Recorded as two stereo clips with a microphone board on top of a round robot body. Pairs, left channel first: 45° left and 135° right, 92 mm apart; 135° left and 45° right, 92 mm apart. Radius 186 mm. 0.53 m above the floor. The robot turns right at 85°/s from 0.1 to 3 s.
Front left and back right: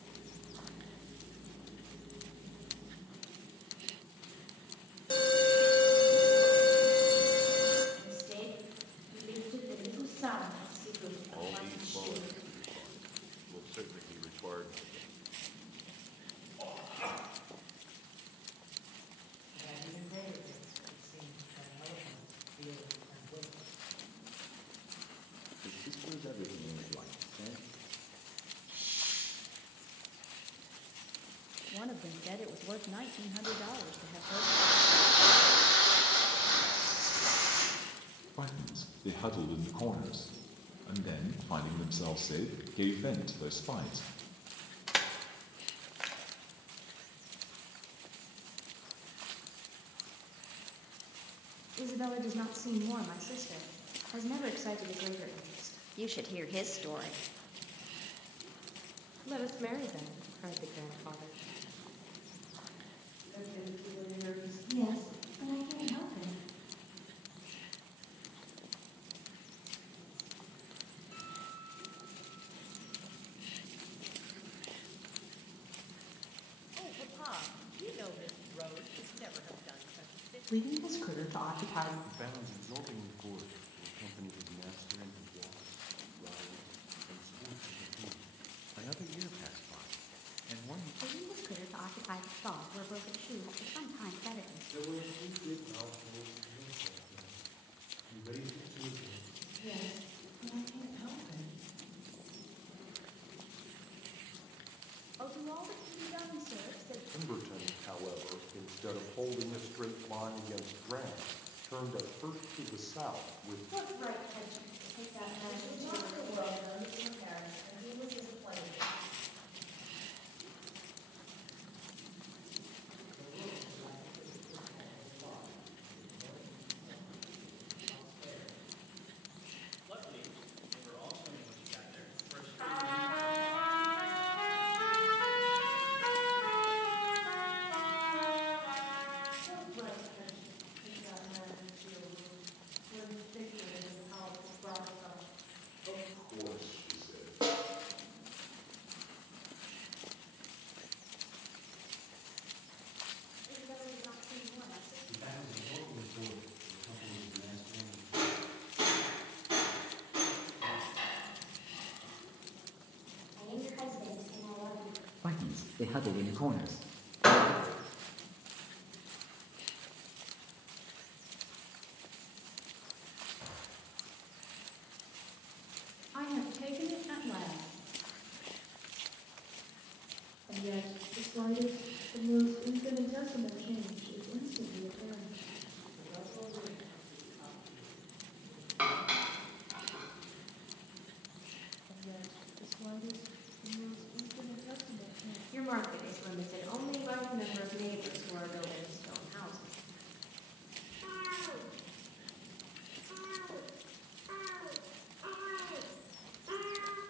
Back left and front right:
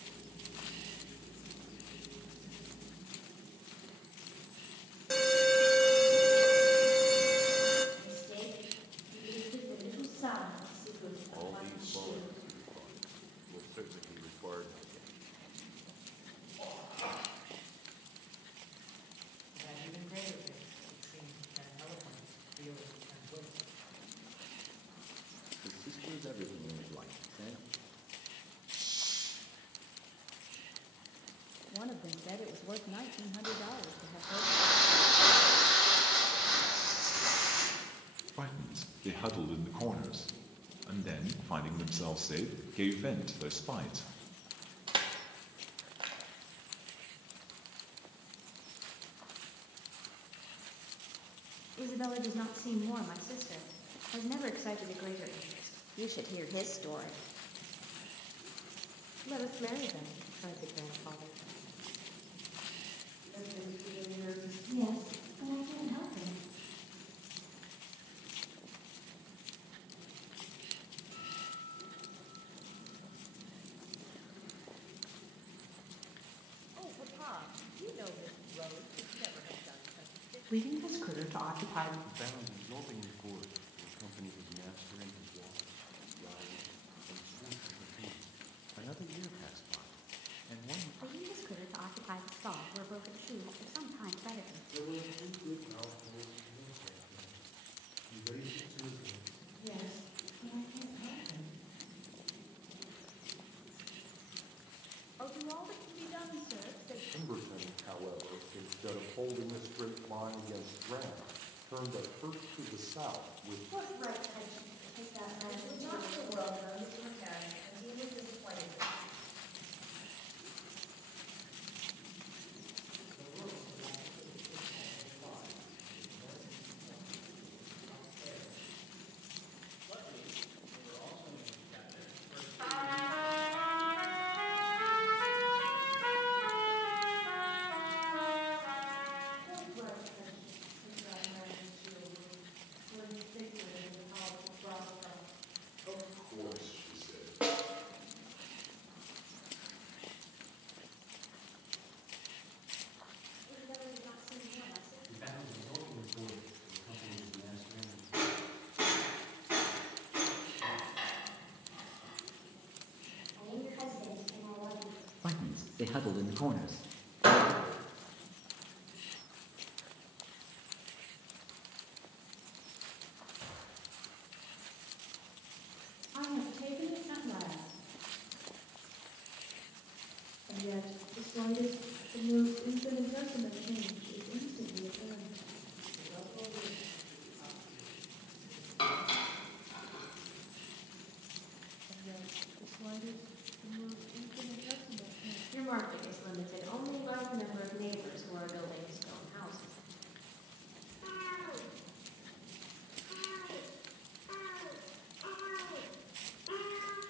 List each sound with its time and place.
5.1 s an alarm: 45° left, 0.7 m
8.0 s a woman speaking: 150° left, 2 m
11.3 s a man speaking: 65° right, 0.7 m
16.6 s a man speaking: 110° left, 3 m
19.5 s a man speaking: 35° left, 1.9 m
25.6 s a man speaking: 30° left, 0.9 m
28.7 s a hiss: 70° right, 0.8 m
31.7 s a woman speaking: 125° left, 0.8 m
33.4 s crumpling: 25° left, 4 m
38.4 s a man speaking: 35° left, 0.8 m
44.9 s crushing: 50° right, 0.7 m
51.8 s a woman speaking: 170° right, 1.1 m
56.0 s a woman speaking: 140° left, 0.7 m
59.2 s a woman speaking: 145° left, 0.8 m
63.3 s a woman speaking: 10° left, 3.5 m
64.7 s a woman speaking: 10° right, 1.4 m
71.1 s a guitar: 110° left, 3 m
76.8 s a woman speaking: 30° right, 0.9 m
80.5 s a woman speaking: 15° left, 1.2 m
82.0 s a man speaking: 105° right, 0.9 m
88.8 s a man speaking: 110° left, 0.7 m
91.0 s a woman speaking: 20° right, 1.0 m
94.7 s a man speaking: 100° left, 2.5 m
99.6 s a woman speaking: 90° left, 2.5 m
105.2 s a woman speaking: 160° right, 1.1 m
107.1 s a man speaking: 45° right, 1.0 m
113.7 s a woman speaking: straight ahead, 2 m
115.5 s a woman speaking: 125° right, 4 m
118.8 s a rattle: 5° left, 1.6 m
123.1 s a man speaking: 145° right, 3.5 m
129.9 s a man speaking: 140° left, 3 m
132.6 s a trumpet: 15° left, 0.9 m
139.5 s a woman speaking: 35° right, 2 m
145.9 s a man speaking: 35° left, 3.5 m
147.4 s a snare drum: 120° right, 1.6 m
153.5 s a woman speaking: 105° left, 2.5 m
155.1 s a man speaking: 145° right, 3 m
158.1 s a rattle: 115° right, 2.5 m
160.6 s dishes clattering: 35° left, 2.5 m
163.4 s a woman speaking: 25° right, 3.5 m
165.2 s a man speaking: 105° right, 0.7 m
167.2 s a door slam: 40° right, 1.8 m
173.4 s a gunshot: 70° right, 2.5 m
176.1 s a woman speaking: 50° right, 1.6 m
180.5 s a woman speaking: 175° left, 3 m
186.0 s a woman speaking: 80° right, 2.5 m
188.8 s dishes clattering: 150° left, 1.4 m
191.9 s a woman speaking: 20° left, 1.2 m
195.5 s a woman speaking: 100° left, 1.5 m
200.9 s a cat meowing: 170° left, 0.8 m